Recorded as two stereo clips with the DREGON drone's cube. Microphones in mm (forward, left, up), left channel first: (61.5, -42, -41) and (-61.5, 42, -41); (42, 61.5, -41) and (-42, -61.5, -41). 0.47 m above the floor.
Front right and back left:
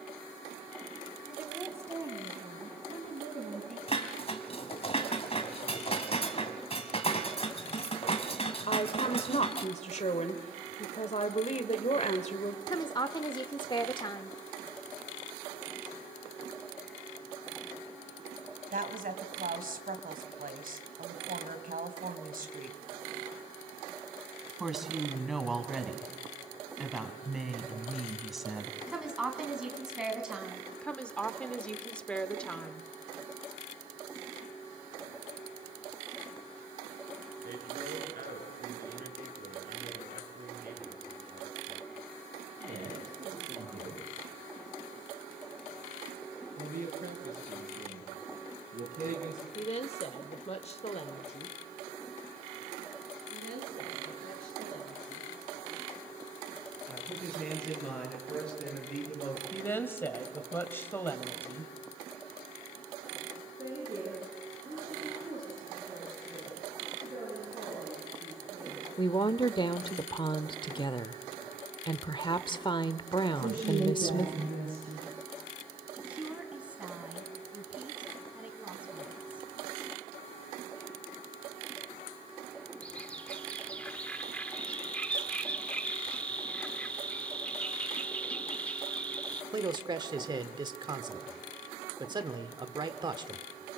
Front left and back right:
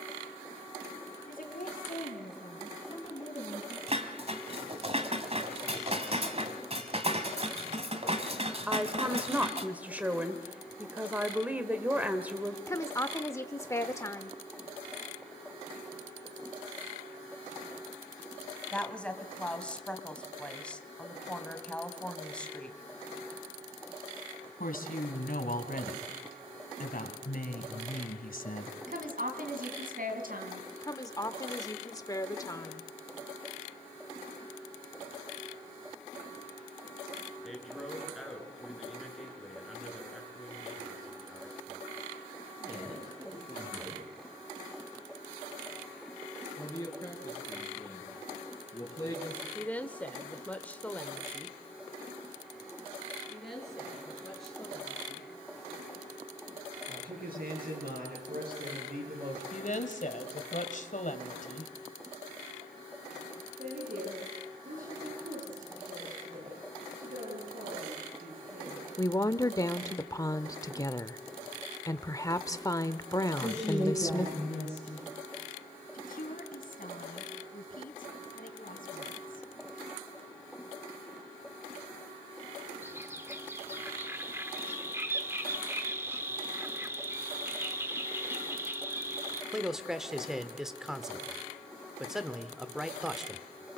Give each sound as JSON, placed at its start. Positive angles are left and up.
{"t": 1.3, "sound": "a woman speaking", "azimuth_deg": 60, "distance_m": 4.0}
{"t": 3.9, "sound": "dishes clattering", "azimuth_deg": -80, "distance_m": 2.0}
{"t": 8.7, "sound": "a woman speaking", "azimuth_deg": -50, "distance_m": 1.9}
{"t": 12.7, "sound": "a woman speaking", "azimuth_deg": 0, "distance_m": 0.9}
{"t": 18.7, "sound": "a woman speaking", "azimuth_deg": 140, "distance_m": 2.5}
{"t": 24.6, "sound": "a woman speaking", "azimuth_deg": 60, "distance_m": 2.5}
{"t": 28.9, "sound": "a woman speaking", "azimuth_deg": -130, "distance_m": 3.5}
{"t": 30.8, "sound": "a woman speaking", "azimuth_deg": 40, "distance_m": 1.3}
{"t": 37.4, "sound": "a man speaking", "azimuth_deg": 145, "distance_m": 6.0}
{"t": 42.6, "sound": "a man speaking", "azimuth_deg": 175, "distance_m": 9.5}
{"t": 46.6, "sound": "a man speaking", "azimuth_deg": 135, "distance_m": 7.0}
{"t": 49.5, "sound": "a woman speaking", "azimuth_deg": -20, "distance_m": 1.0}
{"t": 53.3, "sound": "a woman speaking", "azimuth_deg": 145, "distance_m": 8.0}
{"t": 56.9, "sound": "a man speaking", "azimuth_deg": -120, "distance_m": 8.0}
{"t": 59.5, "sound": "a woman speaking", "azimuth_deg": 40, "distance_m": 2.0}
{"t": 63.6, "sound": "a woman speaking", "azimuth_deg": -145, "distance_m": 9.0}
{"t": 69.0, "sound": "a woman speaking", "azimuth_deg": 5, "distance_m": 0.9}
{"t": 73.3, "sound": "a woman speaking", "azimuth_deg": 160, "distance_m": 5.5}
{"t": 75.9, "sound": "a woman speaking", "azimuth_deg": 65, "distance_m": 3.0}
{"t": 82.8, "sound": "a bird", "azimuth_deg": -95, "distance_m": 1.0}
{"t": 89.5, "sound": "a man speaking", "azimuth_deg": 150, "distance_m": 1.1}